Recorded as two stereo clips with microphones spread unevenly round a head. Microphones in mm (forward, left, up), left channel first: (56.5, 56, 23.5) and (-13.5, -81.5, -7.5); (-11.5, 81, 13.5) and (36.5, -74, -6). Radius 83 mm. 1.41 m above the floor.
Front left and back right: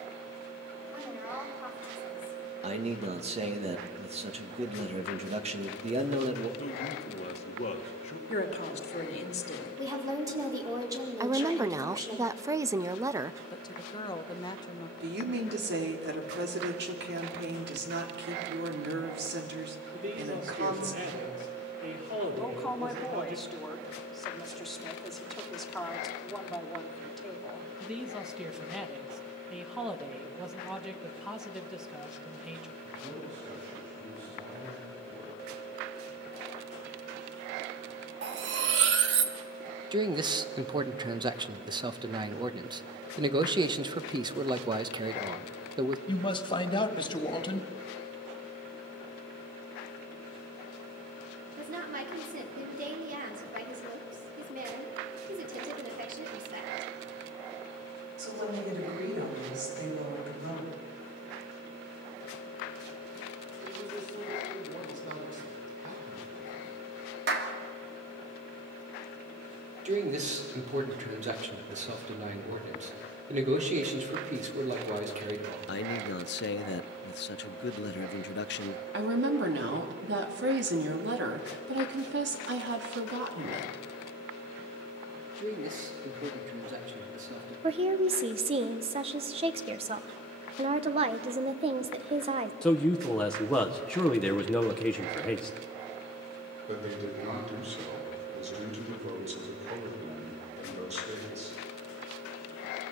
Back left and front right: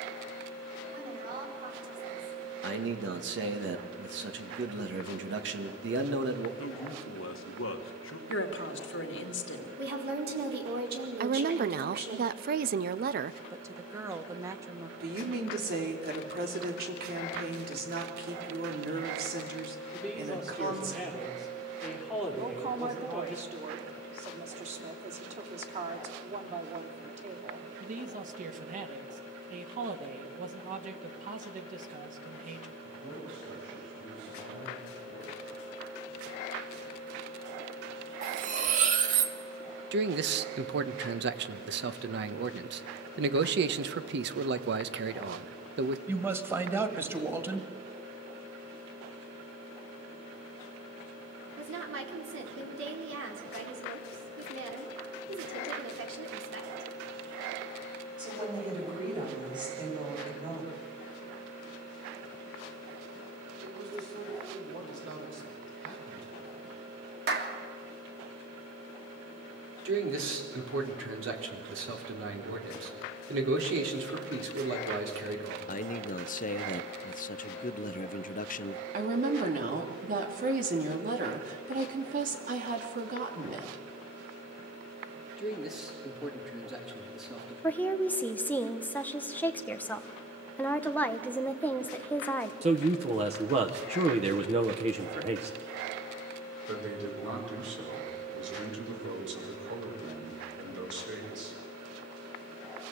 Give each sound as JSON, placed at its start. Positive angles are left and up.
{"t": 0.9, "sound": "a woman speaking", "azimuth_deg": -40, "distance_m": 6.0}
{"t": 2.6, "sound": "a man speaking", "azimuth_deg": -70, "distance_m": 2.0}
{"t": 6.6, "sound": "a man speaking", "azimuth_deg": 120, "distance_m": 1.9}
{"t": 8.3, "sound": "a woman speaking", "azimuth_deg": 110, "distance_m": 2.5}
{"t": 9.8, "sound": "a woman speaking", "azimuth_deg": -50, "distance_m": 4.5}
{"t": 11.2, "sound": "a woman speaking", "azimuth_deg": -55, "distance_m": 0.6}
{"t": 13.5, "sound": "a woman speaking", "azimuth_deg": 0, "distance_m": 1.5}
{"t": 15.0, "sound": "a woman speaking", "azimuth_deg": -110, "distance_m": 3.0}
{"t": 19.9, "sound": "a man speaking", "azimuth_deg": -160, "distance_m": 3.5}
{"t": 22.4, "sound": "a woman speaking", "azimuth_deg": -25, "distance_m": 3.0}
{"t": 27.8, "sound": "a man speaking", "azimuth_deg": -30, "distance_m": 2.0}
{"t": 32.8, "sound": "a man speaking", "azimuth_deg": -75, "distance_m": 8.5}
{"t": 38.2, "sound": "cutlery clinking", "azimuth_deg": -120, "distance_m": 1.4}
{"t": 39.9, "sound": "a man speaking", "azimuth_deg": -55, "distance_m": 1.1}
{"t": 46.1, "sound": "a man speaking", "azimuth_deg": 5, "distance_m": 2.0}
{"t": 51.6, "sound": "a woman speaking", "azimuth_deg": -85, "distance_m": 4.0}
{"t": 58.2, "sound": "a woman speaking", "azimuth_deg": -135, "distance_m": 8.5}
{"t": 63.6, "sound": "a man speaking", "azimuth_deg": -80, "distance_m": 6.0}
{"t": 67.3, "sound": "a clap", "azimuth_deg": -105, "distance_m": 2.5}
{"t": 69.8, "sound": "a man speaking", "azimuth_deg": -75, "distance_m": 3.5}
{"t": 75.7, "sound": "a man speaking", "azimuth_deg": 70, "distance_m": 0.6}
{"t": 78.9, "sound": "a woman speaking", "azimuth_deg": -115, "distance_m": 2.5}
{"t": 85.4, "sound": "a man speaking", "azimuth_deg": -160, "distance_m": 3.0}
{"t": 87.6, "sound": "a woman speaking", "azimuth_deg": -170, "distance_m": 1.1}
{"t": 92.6, "sound": "a man speaking", "azimuth_deg": -25, "distance_m": 1.3}
{"t": 96.7, "sound": "a man speaking", "azimuth_deg": -70, "distance_m": 6.5}